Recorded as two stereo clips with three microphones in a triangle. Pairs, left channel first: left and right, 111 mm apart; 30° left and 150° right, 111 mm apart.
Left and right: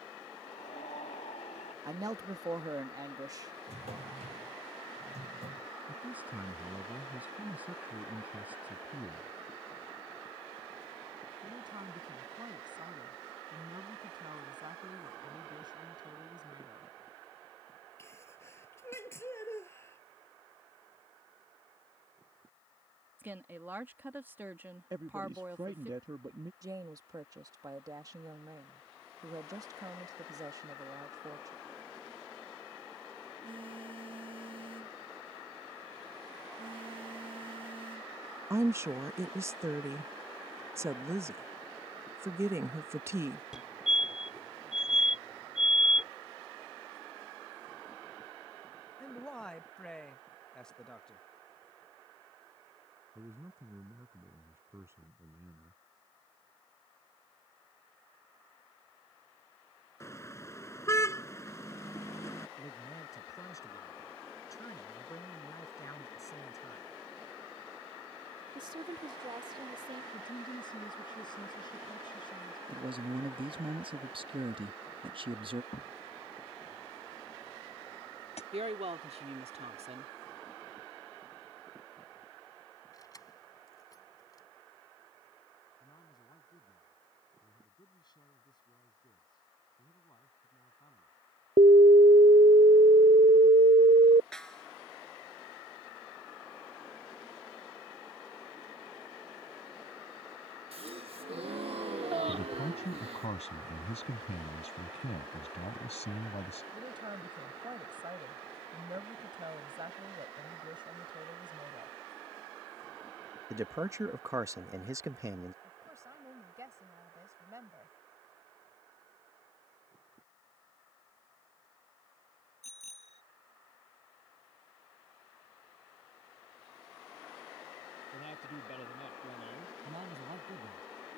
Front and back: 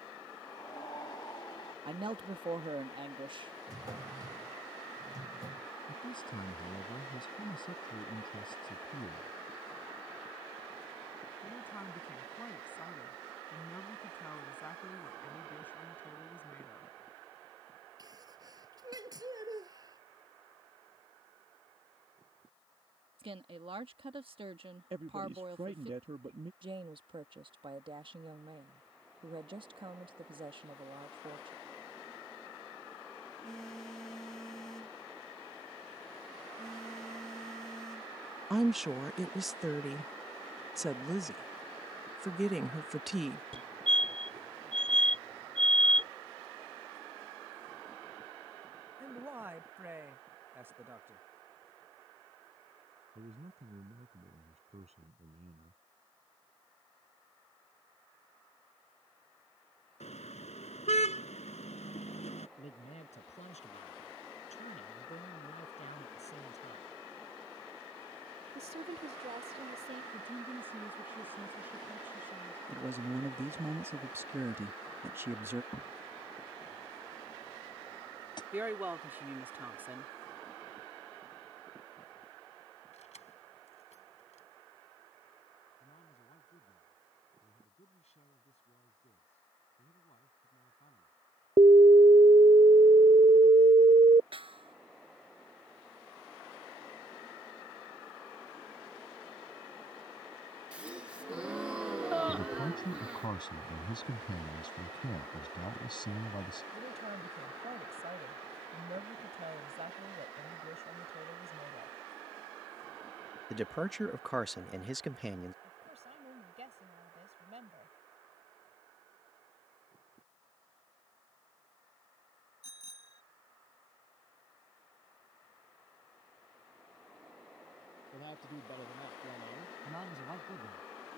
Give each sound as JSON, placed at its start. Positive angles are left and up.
{"t": 0.4, "sound": "a scream", "azimuth_deg": 85}
{"t": 1.9, "sound": "a man speaking", "azimuth_deg": -135}
{"t": 3.7, "sound": "a drawer", "azimuth_deg": -95}
{"t": 5.9, "sound": "a man speaking", "azimuth_deg": -15}
{"t": 11.4, "sound": "a woman speaking", "azimuth_deg": -45}
{"t": 18.0, "sound": "a sneeze", "azimuth_deg": 155}
{"t": 23.2, "sound": "a woman speaking", "azimuth_deg": -160}
{"t": 24.9, "sound": "a man speaking", "azimuth_deg": -135}
{"t": 26.6, "sound": "a woman speaking", "azimuth_deg": -135}
{"t": 33.4, "sound": "a phone buzzing", "azimuth_deg": -55}
{"t": 38.5, "sound": "a woman speaking", "azimuth_deg": -65}
{"t": 43.5, "sound": "a fire alarm", "azimuth_deg": -175}
{"t": 49.0, "sound": "a man speaking", "azimuth_deg": 165}
{"t": 53.1, "sound": "a man speaking", "azimuth_deg": -160}
{"t": 60.0, "sound": "a car horn", "azimuth_deg": 25}
{"t": 62.6, "sound": "a man speaking", "azimuth_deg": 30}
{"t": 68.5, "sound": "a woman speaking", "azimuth_deg": -135}
{"t": 70.1, "sound": "a woman speaking", "azimuth_deg": 135}
{"t": 72.7, "sound": "a man speaking", "azimuth_deg": -85}
{"t": 75.7, "sound": "a crack", "azimuth_deg": 75}
{"t": 78.5, "sound": "a woman speaking", "azimuth_deg": -75}
{"t": 82.9, "sound": "keys jangling", "azimuth_deg": 35}
{"t": 85.8, "sound": "a man speaking", "azimuth_deg": 40}
{"t": 91.6, "sound": "an alarm", "azimuth_deg": -105}
{"t": 94.3, "sound": "a snare drum", "azimuth_deg": 175}
{"t": 100.7, "sound": "a gasp", "azimuth_deg": -70}
{"t": 102.3, "sound": "a man speaking", "azimuth_deg": 75}
{"t": 106.7, "sound": "a woman speaking", "azimuth_deg": -135}
{"t": 113.5, "sound": "a man speaking", "azimuth_deg": -60}
{"t": 115.6, "sound": "a woman speaking", "azimuth_deg": -155}
{"t": 122.6, "sound": "a bicycle bell", "azimuth_deg": 85}
{"t": 128.1, "sound": "a man speaking", "azimuth_deg": 80}
{"t": 129.8, "sound": "a man speaking", "azimuth_deg": -70}